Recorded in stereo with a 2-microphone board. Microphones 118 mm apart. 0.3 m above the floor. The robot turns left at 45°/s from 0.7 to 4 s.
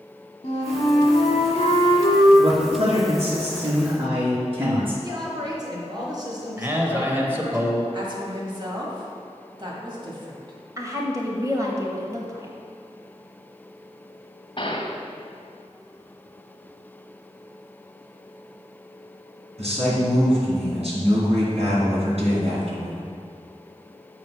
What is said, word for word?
What the clutter consists in, I cannot see. He operates in all the systems. As I had supposed. As for himself, that was different. I hadn't any real idea what it looked like. The sight moved me as no great battle ever did afterward.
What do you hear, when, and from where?
0.4 s a flute: 115° left, 1.4 m; by 2.3 s 45° left, 1.4 m
2.4 s a man speaking: 55° right, 3 m; by 4.9 s 125° right, 3 m
5.0 s a woman speaking: 35° right (ahead or behind), 3 m
6.6 s a man speaking: 20° right (ahead or behind), 0.9 m
7.9 s a woman speaking: 40° right (ahead or behind), 1.8 m
10.8 s a woman speaking: 30° right (ahead or behind), 1.2 m
14.6 s a gunshot: 45° left (ahead or behind), 1.2 m
19.6 s a man speaking: 60° right (ahead or behind), 3 m